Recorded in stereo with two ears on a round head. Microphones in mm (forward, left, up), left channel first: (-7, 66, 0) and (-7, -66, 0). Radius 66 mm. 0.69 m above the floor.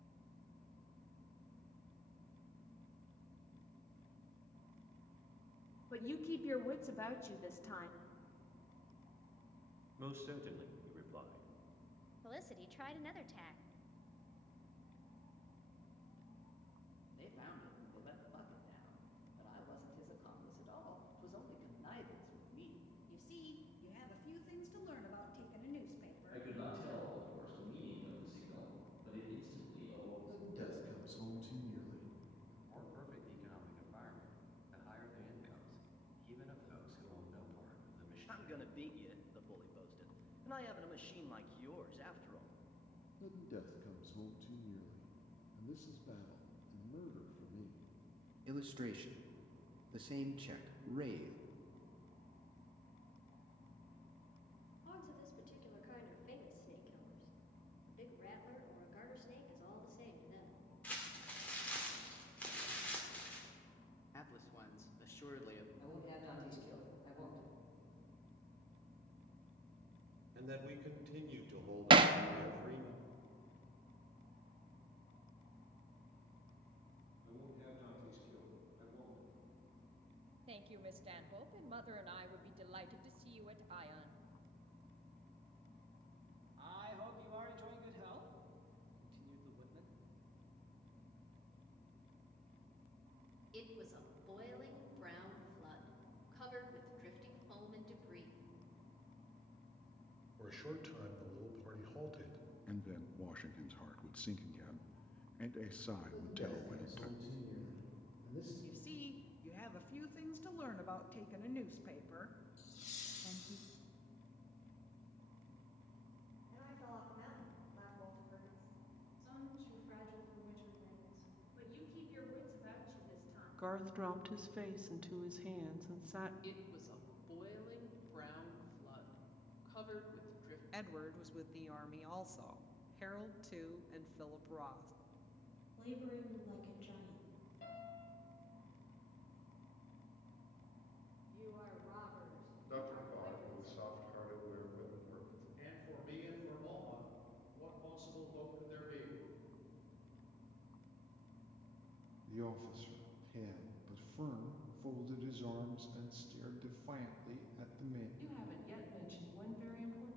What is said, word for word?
But you keep your wits about you this time. Most certainly, he replied. Felicity tried another tack. They found it when they let the bucket down, but I wasn't his accomplice at all. It was only connivance with me. You see, you have a few things to learn about taking a newspaper. I could not tell, of course, the meaning of the signal, but it instantly awoke. Death comes home too nearly. More perfect economic environment, the higher the incomes, even of folks who own no part of the machine. I'm gonna beat you, the bully boasted. And I haven't a machine like yours, after all. Then death comes home too nearly. And this is battle and murder for me. Illustration. The same check. Rave. Hogs of this particular kind are famous snake killers. A big rattler or a garter snake is all the same to them. Hapless ones, assuredly of... I won't have Dante's killed. I won't. And that we continue to hold every... I won't have Dante's killed. I won't. Thank you, Miss Stanhope, and Mother and I would be delighted to see you at Ion. I hope you are enjoying good health, continued the woodman. It was a boiling brown flood, covered with drifting foam and debris. For a short time, the little party halted. And then Washington's heart would sink again, and a sigh would tell when it could. You see, you have a few things to learn about taking a newspaper. Thank you. And I fell off the mountain, laughed Walter Perkins. Some too fragile for winter things. But you keep your wits about you this time. Garth dropped his face into his hands and sat. It was a boiling brown flood, covered with drift. Edward was with the army also. Harold, too, and Philip Roth. Laboring like a giant. You are robbers. Doctor Carr, who was soft-hearted where women were. And for me and for Alma, what possible hope could there be? The officer, pale but firm, folded his arms and stared defiantly at the man. You haven't yet mentioned one very important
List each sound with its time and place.
5.9 s a woman speaking: 20° left (ahead or behind), 1.0 m
10.0 s a man speaking: 15° right (ahead or behind), 1.0 m
12.2 s a woman speaking: centre (ahead or behind), 0.6 m
17.2 s a man speaking: 40° left (ahead or behind), 1.4 m
23.1 s a woman speaking: 50° left (ahead or behind), 1.1 m
26.3 s a man speaking: 80° left, 6.5 m
30.3 s a man speaking: 45° left (ahead or behind), 5 m
32.6 s a man speaking: 10° left (ahead or behind), 4.5 m
38.3 s a man speaking: 10° left (ahead or behind), 1.0 m
43.2 s a man speaking: 50° left (ahead or behind), 0.8 m
48.5 s a man speaking: 35° right (ahead or behind), 0.7 m
54.9 s a woman speaking: 60° left (ahead or behind), 2.5 m
60.8 s crumpling: 10° left (ahead or behind), 2.5 m
64.1 s a man speaking: 20° left (ahead or behind), 1.4 m
65.8 s a man speaking: 35° left (ahead or behind), 5 m
70.3 s a man speaking: 65° right (ahead or behind), 1.6 m
71.9 s hammering: 30° right (ahead or behind), 0.7 m
77.2 s a man speaking: 55° left (ahead or behind), 7.5 m
80.5 s a woman speaking: 40° right (ahead or behind), 0.7 m
86.6 s a man speaking: 30° right (ahead or behind), 1.2 m
93.5 s a woman speaking: centre (ahead or behind), 2.5 m
100.4 s a man speaking: centre (ahead or behind), 2 m
102.7 s a man speaking: 10° left (ahead or behind), 0.7 m
106.1 s a man speaking: 50° left (ahead or behind), 2.5 m
108.6 s a woman speaking: 10° left (ahead or behind), 0.7 m
112.6 s laughter: 50° left (ahead or behind), 1.1 m
116.5 s a woman speaking: 25° left (ahead or behind), 2.5 m
119.2 s a woman speaking: 70° left (ahead or behind), 6 m
121.6 s a woman speaking: 80° left, 4 m
123.6 s a woman speaking: 10° right (ahead or behind), 0.8 m
126.4 s a woman speaking: 25° left (ahead or behind), 1.7 m
130.7 s a woman speaking: centre (ahead or behind), 0.6 m
135.8 s a woman speaking: 40° left (ahead or behind), 4 m
137.6 s a piano: 55° left (ahead or behind), 2.5 m
141.3 s a woman speaking: 15° right (ahead or behind), 2 m
142.7 s a man speaking: 75° left (ahead or behind), 3 m
145.6 s a man speaking: 55° left (ahead or behind), 3 m
152.3 s a man speaking: 35° right (ahead or behind), 0.9 m
158.2 s a woman speaking: 15° left (ahead or behind), 4.5 m